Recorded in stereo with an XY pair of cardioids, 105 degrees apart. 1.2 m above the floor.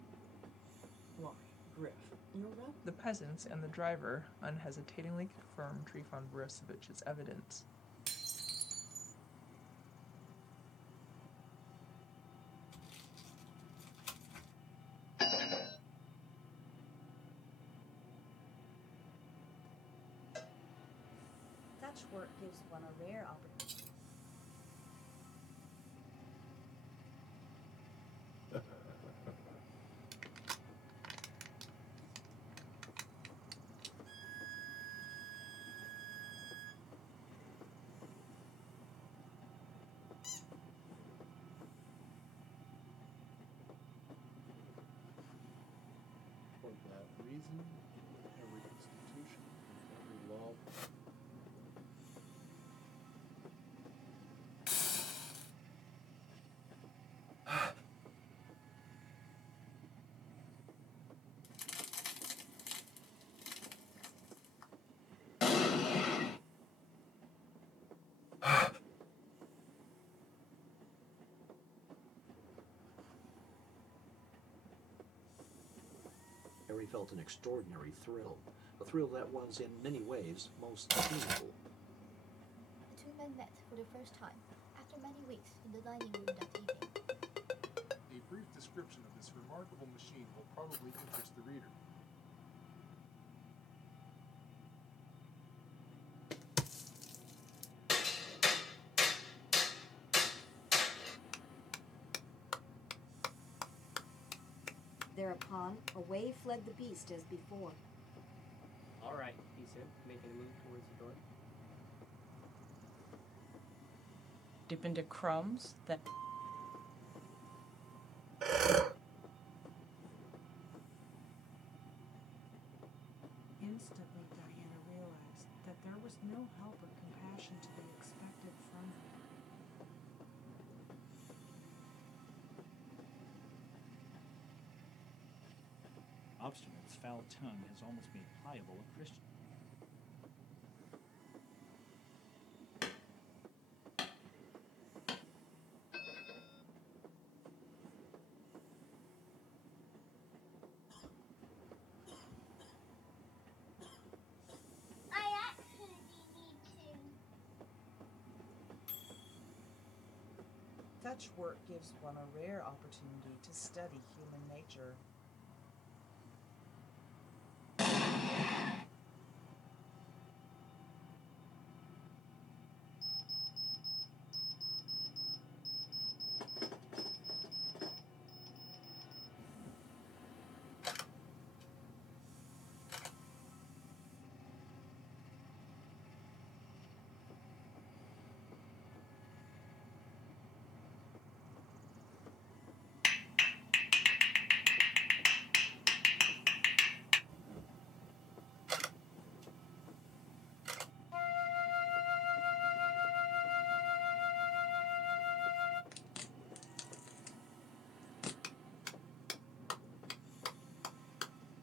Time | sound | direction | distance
1.2 | a woman speaking | 55° right | 0.7 m
2.8 | a woman speaking | 30° left | 0.6 m
8.1 | dishes clattering | 50° right | 0.7 m
12.7 | sawing | 70° left | 1.2 m
15.2 | a bell | 70° left | 1.0 m
20.4 | a cowbell | 20° left | 0.5 m
21.8 | a woman speaking | 35° left | 0.6 m
23.6 | cutlery clinking | 50° right | 0.8 m
28.5 | laughter | 70° left | 0.7 m
30.1 | crushing | 65° right | 0.7 m
34.1 | a violin | 55° right | 0.6 m
40.2 | a squeak | 50° left | 0.8 m
46.6 | a man speaking | 45° right | 0.8 m
50.7 | a whoosh | 50° left | 0.6 m
54.7 | a hiss | 65° left | 0.9 m
57.5 | a gasp | 35° right | 0.6 m
61.4 | a crack | 70° left | 1.1 m
65.4 | an explosion | 70° left | 0.9 m
68.4 | a gasp | 45° left | 0.6 m
76.7 | a man speaking | 65° right | 0.6 m
80.9 | crumpling | 55° right | 0.8 m
82.9 | a woman speaking | 55° right | 0.9 m
86.0 | a ringtone | 50° left | 0.5 m
88.1 | a man speaking | 65° left | 0.9 m
90.7 | cutlery clinking | 70° left | 1.3 m
96.3 | a crack | 40° left | 0.5 m
97.9 | hammering | 45° left | 0.6 m
101.3 | a clap | 55° left | 0.5 m
105.1 | a woman speaking | 70° left | 1.2 m
109.0 | a man speaking | 70° left | 0.8 m
114.7 | a woman speaking | 20° right | 0.5 m
116.1 | a guitar | 60° right | 0.7 m
118.4 | breathing | 70° right | 0.7 m
123.6 | a woman speaking | 70° left | 1.2 m
136.4 | a man speaking | 25° left | 0.6 m
142.8 | hammering | 70° left | 1.0 m
145.9 | a bell | 65° left | 0.7 m
150.9 | a cough | 60° left | 0.9 m
155.1 | a child speaking | 30° left | 0.6 m
158.9 | a microwave | 60° left | 1.0 m
161.0 | a woman speaking | 35° left | 0.6 m
167.8 | an explosion | 40° left | 0.7 m
173.0 | an alarm clock | 70° left | 1.4 m
179.4 | a camera shutter | 50° left | 0.7 m
193.0 | a clap | 45° left | 0.8 m
197.3 | a camera shutter | 50° right | 0.8 m
201.1 | a flute | 50° left | 0.5 m
205.9 | chewing | 65° left | 0.8 m
208.4 | a clap | 70° left | 1.3 m